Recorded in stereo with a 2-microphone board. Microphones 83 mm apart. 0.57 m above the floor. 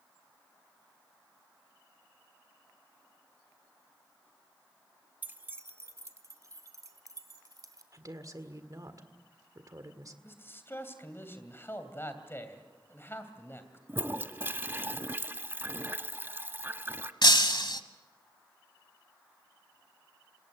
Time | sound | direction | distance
5.2 | keys jangling | 20° right (ahead or behind) | 0.7 m
7.9 | a woman speaking | 45° right (ahead or behind) | 1.8 m
10.2 | a man speaking | 30° left (ahead or behind) | 2.5 m
13.9 | a toilet flushing | 25° right (ahead or behind) | 0.8 m
17.2 | breaking glass | 65° left (ahead or behind) | 1.0 m